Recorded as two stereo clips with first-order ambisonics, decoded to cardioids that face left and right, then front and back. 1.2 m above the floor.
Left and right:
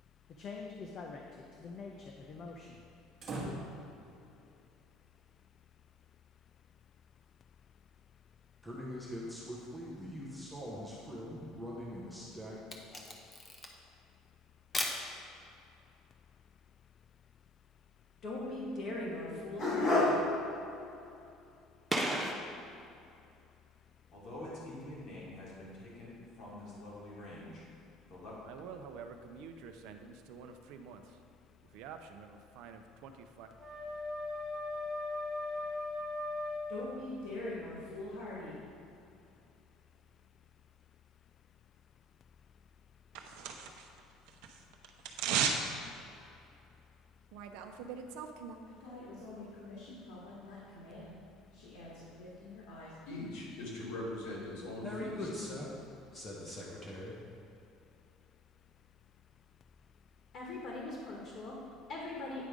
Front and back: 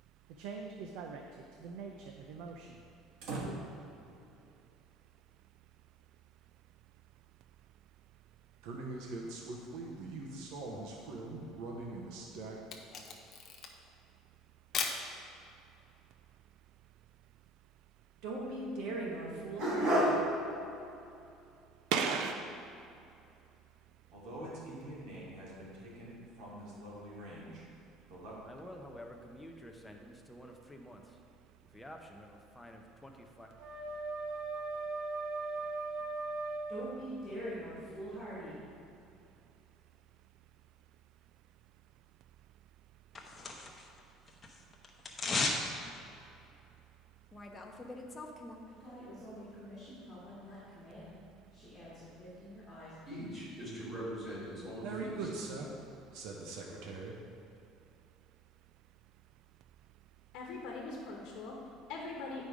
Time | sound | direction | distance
0.3 | a man speaking | 150° left | 0.6 m
3.2 | a door slam | 155° right | 1.4 m
8.6 | a man speaking | 175° right | 1.0 m
12.7 | a camera shutter | 25° left | 0.7 m
18.2 | a woman speaking | 150° left | 1.9 m
19.6 | a dog barking | 140° left | 3 m
21.9 | a gunshot | 170° right | 0.6 m
24.1 | a man speaking | 145° left | 2.5 m
28.4 | a man speaking | 85° right | 0.6 m
33.6 | a flute | 170° right | 1.9 m
36.7 | a woman speaking | 75° left | 2.5 m
43.1 | tearing paper | 70° right | 0.7 m
47.3 | a woman speaking | 75° right | 0.7 m
48.7 | a woman speaking | 75° left | 2 m
53.1 | a man speaking | 110° left | 3 m
54.8 | a man speaking | 165° left | 1.0 m
60.3 | a woman speaking | 35° left | 1.2 m